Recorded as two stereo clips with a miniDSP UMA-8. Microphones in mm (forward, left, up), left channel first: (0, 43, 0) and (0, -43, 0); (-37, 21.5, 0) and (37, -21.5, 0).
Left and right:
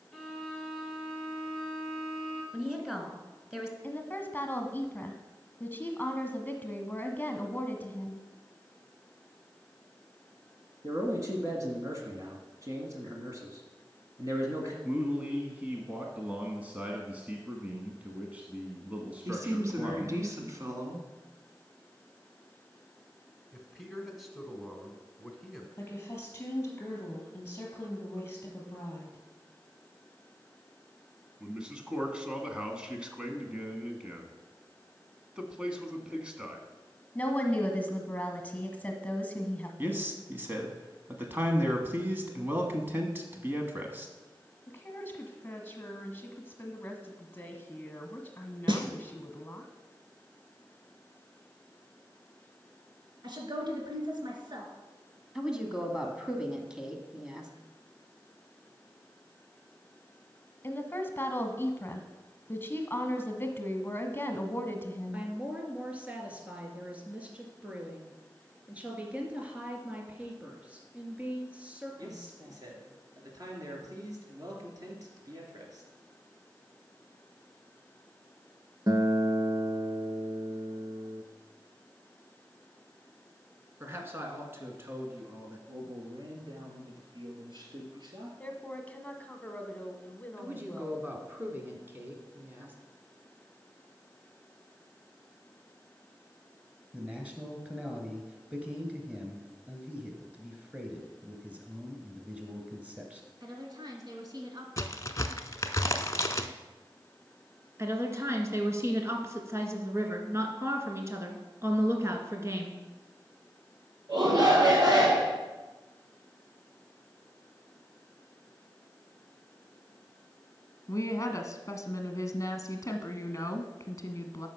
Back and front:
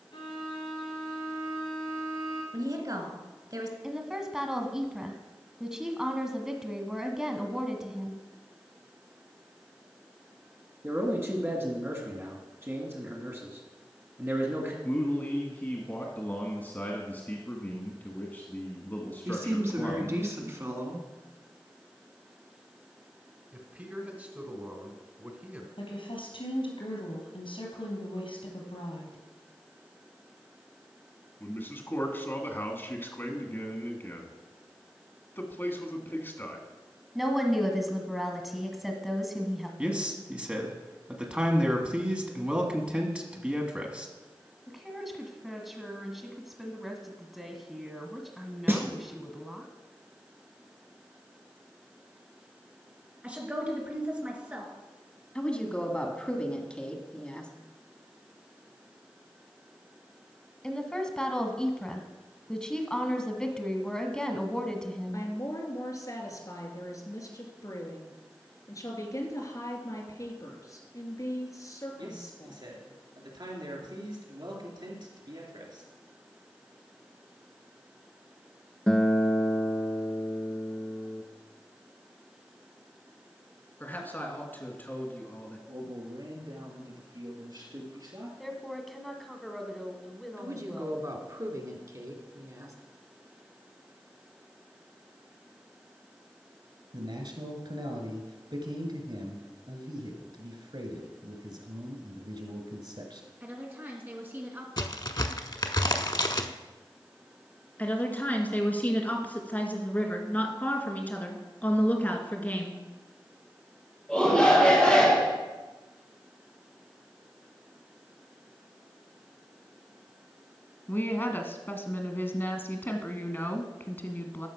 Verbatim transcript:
When he had gone, there was in the first battle of Ypres, the chief honors of victory were again awarded to him. There were only two beds in the nursery now, Jane's and her nurse's, and there was no... Moodily, he walked along the side of the steep ravine to which the little structure He seems clung. a very decent fellow. If Peter had stood alone, would he have... Like a festooned girdle encircling the waist of a bride. When Missus Cork saw the house, she exclaimed again and again, the place was a pigsty. No one knew of his liberality except those whom he helped. Yes, he said, at the time they were pleased and well content to be at rest. The carriage could fetch her, and she could spend the rest of the day here, which I know she would like. I shall go to the princess myself. How would you go about proving it, Kate? He asked. In the first battle of Ypres, the chief honors of victory were again awarded to him. I am more and more satisfied there is mischief brewing, and shall begin to hide my papers, and be certain. Yes, I said, at the time they are pleased and well content to be at rest. Perhaps I ought to have told you all that Ogle ran down into the field and stood shot. Therefore, I cannot conquer Robideau and win all. How would you go about proving it, Kate? He asked. The national penalty became to him a vehicle to be freighted with his own individual conception. At other times, they were seen at opposite. At other times, they were seen at opposite sides of the river, not far from each other, on the lookout for game. We had a specimen of his nasty temper, you know, continued Bluff.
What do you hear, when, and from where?
0.1 s a violin: 175° left, 3 m
2.5 s a woman speaking: 10° right, 1.7 m
3.8 s a woman speaking: 50° left, 1.2 m
10.8 s a man speaking: 75° right, 1.6 m
14.8 s a man speaking: 155° right, 1.2 m
19.2 s a woman speaking: 65° right, 2.0 m
23.5 s a man speaking: straight ahead, 1.6 m
25.8 s a woman speaking: 155° left, 3.5 m
31.4 s a man speaking: 160° right, 1.6 m
37.1 s a woman speaking: 55° left, 1.4 m
39.8 s a man speaking: 85° right, 1.2 m
44.7 s a woman speaking: 55° left, 1.3 m
48.7 s a snare drum: 90° right, 1.8 m
53.2 s a woman speaking: 100° right, 2.5 m
55.4 s a woman speaking: 155° right, 1.4 m
60.6 s a woman speaking: 80° left, 1.2 m
65.1 s a woman speaking: 165° right, 2.5 m
72.0 s a man speaking: 50° right, 3 m
78.9 s a guitar: 130° right, 0.8 m
83.8 s a man speaking: 145° right, 2 m
85.7 s a man speaking: 65° right, 3 m
88.4 s a man speaking: 65° left, 1.0 m
90.4 s a woman speaking: 35° right, 1.8 m
96.9 s a man speaking: 15° right, 2 m
103.4 s a woman speaking: 90° right, 2 m
104.8 s a crack: 130° left, 0.8 m
107.8 s a woman speaking: 140° right, 2.0 m
114.1 s a shout: 130° right, 4 m
120.9 s a woman speaking: 100° left, 1.2 m